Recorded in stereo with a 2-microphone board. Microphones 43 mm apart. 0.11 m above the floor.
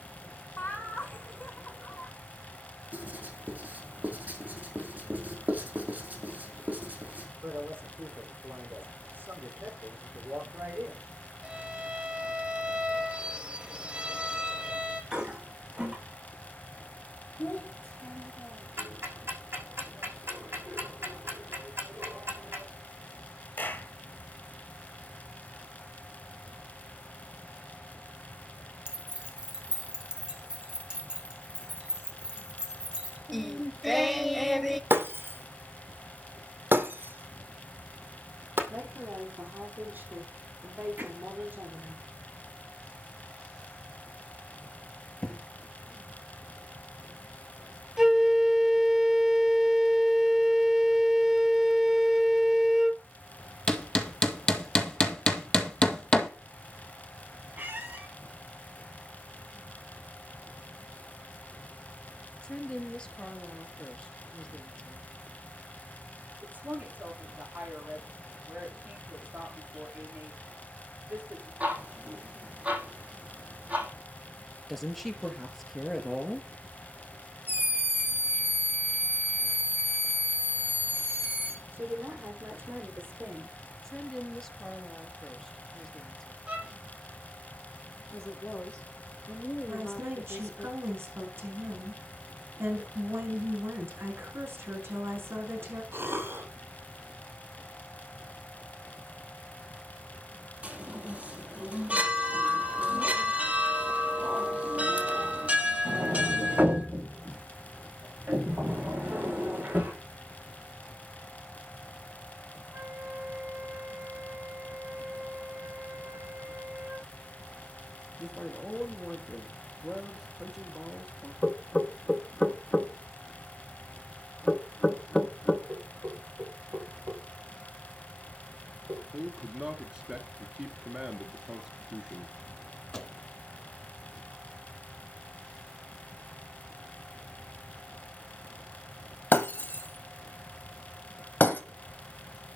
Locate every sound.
0.6 s laughter: 55° left (ahead or behind), 6 m
2.9 s writing: 40° right (ahead or behind), 5 m
7.4 s a man speaking: 50° right (ahead or behind), 7 m
11.4 s a violin: 20° right (ahead or behind), 1.5 m
15.1 s a toilet flushing: 20° right (ahead or behind), 4.5 m
17.4 s a child speaking: 40° left (ahead or behind), 3.5 m
18.8 s ticking: 65° right (ahead or behind), 7 m
23.6 s a clap: 55° left (ahead or behind), 1.7 m
28.9 s keys jangling: 20° right (ahead or behind), 4 m
33.3 s singing: centre (ahead or behind), 0.8 m
34.9 s breaking glass: 60° right (ahead or behind), 2 m
38.7 s a woman speaking: 45° right (ahead or behind), 4.5 m
41.0 s hammering: 40° right (ahead or behind), 7 m
45.2 s an explosion: 25° left (ahead or behind), 2 m
48.0 s a flute: 15° right (ahead or behind), 0.6 m
53.7 s hammering: 25° left (ahead or behind), 1.9 m
57.5 s a squeak: 35° right (ahead or behind), 7.5 m
62.4 s a woman speaking: 25° left (ahead or behind), 1.8 m
66.4 s a woman speaking: 40° right (ahead or behind), 7.5 m
71.6 s ticking: 30° right (ahead or behind), 4.5 m
74.7 s a woman speaking: 5° left (ahead or behind), 1.8 m
77.5 s a scream: 40° right (ahead or behind), 5.5 m
81.7 s a woman speaking: 50° right (ahead or behind), 7 m
83.8 s a woman speaking: 15° left (ahead or behind), 2.5 m
86.5 s a violin: 25° right (ahead or behind), 6 m
88.1 s a woman speaking: 40° left (ahead or behind), 4 m
89.7 s a woman speaking: 70° right (ahead or behind), 6.5 m
95.9 s a cough: 60° right (ahead or behind), 4 m
100.6 s a chime: 30° right (ahead or behind), 3.5 m
105.8 s a sliding door: 40° right (ahead or behind), 6 m
112.7 s a flute: 65° right (ahead or behind), 5.5 m
118.2 s a man speaking: centre (ahead or behind), 2 m
121.4 s knocking: 15° left (ahead or behind), 0.9 m
125.7 s knocking: 70° right (ahead or behind), 6 m
129.1 s a man speaking: 20° right (ahead or behind), 1.4 m
132.9 s a pop: 20° left (ahead or behind), 0.7 m
139.3 s breaking glass: 55° left (ahead or behind), 1.3 m